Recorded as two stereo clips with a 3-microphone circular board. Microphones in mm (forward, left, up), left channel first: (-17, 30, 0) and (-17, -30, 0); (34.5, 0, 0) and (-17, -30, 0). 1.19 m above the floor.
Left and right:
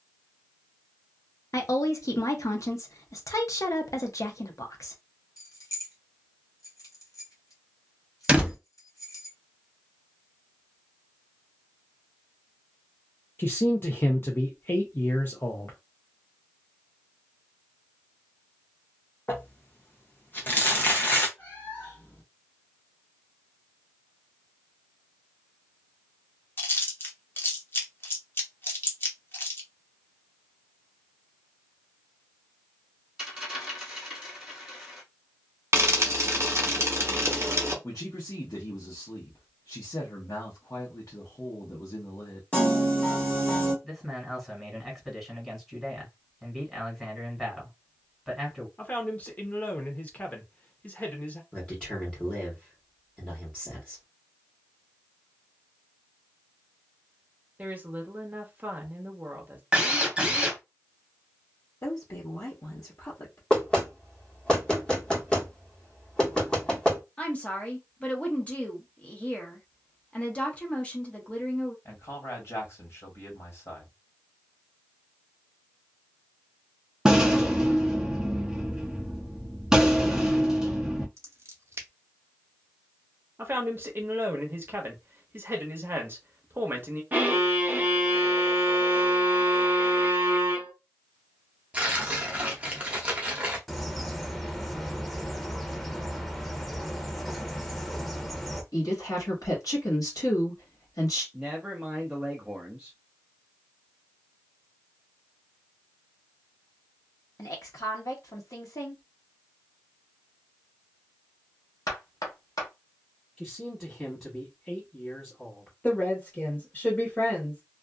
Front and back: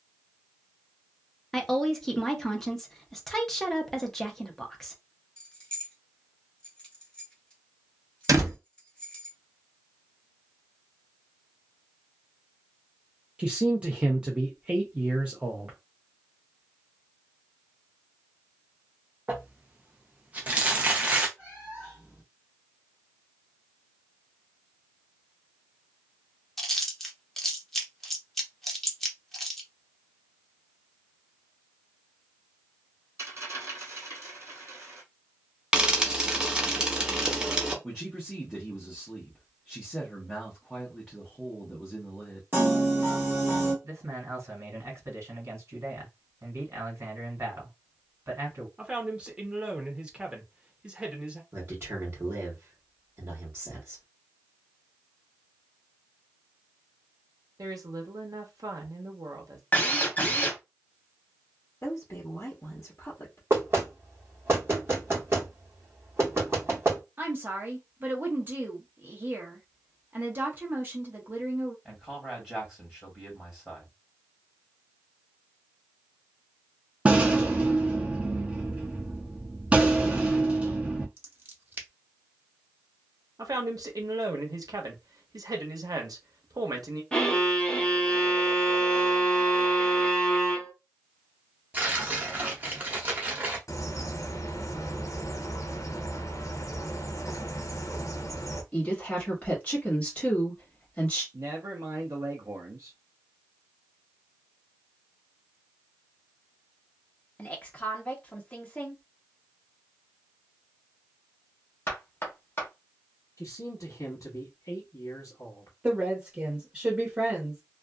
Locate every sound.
1.5 s a woman speaking: 115° left, 0.7 m
5.4 s keys jangling: 105° left, 1.1 m
8.3 s a door slam: 160° right, 0.7 m
13.4 s a man speaking: 140° left, 0.5 m
19.3 s crumpling: 145° left, 0.7 m
21.4 s a cat meowing: 140° left, 1.6 m
26.6 s chewing: 110° left, 0.7 m
33.2 s a dropped coin: 170° right, 1.7 m
35.7 s frying: 80° right, 1.0 m
37.8 s a man speaking: 110° left, 1.0 m
42.5 s a piano: 155° left, 1.5 m
43.8 s a man speaking: 175° left, 1.7 m
48.8 s a man speaking: 145° left, 0.8 m
51.5 s a man speaking: 165° left, 1.2 m
57.6 s a woman speaking: 155° right, 0.8 m
59.7 s a drill: 25° right, 0.7 m
61.8 s a woman speaking: 75° left, 0.9 m
63.5 s knocking: 165° left, 1.3 m
67.2 s a woman speaking: 155° left, 1.0 m
71.8 s a man speaking: 125° left, 1.6 m
77.0 s a rattle: 155° right, 0.6 m
81.2 s scissors: 110° right, 0.8 m
83.4 s a man speaking: 145° right, 0.8 m
87.1 s a violin: 40° right, 0.8 m
91.7 s tearing paper: 135° right, 0.9 m
93.7 s a bird: straight ahead, 0.5 m
98.7 s a woman speaking: 100° left, 1.4 m
101.3 s a man speaking: 170° right, 0.6 m
107.4 s a woman speaking: 100° left, 1.0 m
111.9 s knocking: 80° left, 1.0 m
113.4 s a man speaking: 10° left, 0.9 m
115.8 s a woman speaking: 145° left, 1.0 m